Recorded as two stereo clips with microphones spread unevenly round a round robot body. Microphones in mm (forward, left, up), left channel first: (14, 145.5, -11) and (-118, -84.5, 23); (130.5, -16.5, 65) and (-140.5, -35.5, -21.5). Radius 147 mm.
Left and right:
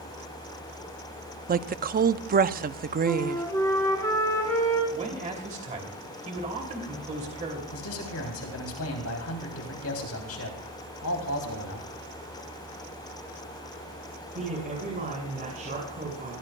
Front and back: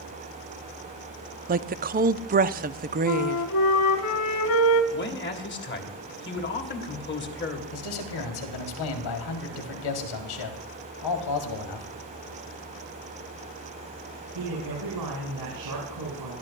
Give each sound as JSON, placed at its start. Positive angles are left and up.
{"t": 1.5, "sound": "a woman speaking", "azimuth_deg": -175, "distance_m": 0.8}
{"t": 3.1, "sound": "a flute", "azimuth_deg": -25, "distance_m": 2.5}
{"t": 4.9, "sound": "a man speaking", "azimuth_deg": -50, "distance_m": 3.0}
{"t": 7.7, "sound": "a man speaking", "azimuth_deg": 15, "distance_m": 3.5}
{"t": 14.3, "sound": "a man speaking", "azimuth_deg": -175, "distance_m": 7.0}